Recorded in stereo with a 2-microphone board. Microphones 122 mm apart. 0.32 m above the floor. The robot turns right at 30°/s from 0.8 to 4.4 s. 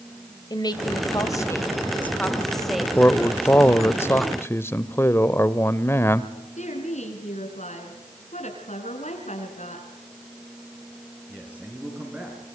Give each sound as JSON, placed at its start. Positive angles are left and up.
{"t": 0.5, "sound": "a woman speaking", "azimuth_deg": 120, "distance_m": 1.9}
{"t": 3.0, "sound": "a man speaking", "side_deg": 15, "distance_m": 0.8}
{"t": 6.6, "sound": "a woman speaking", "side_deg": 70, "distance_m": 4.0}
{"t": 11.3, "sound": "a man speaking", "side_deg": -15, "distance_m": 5.0}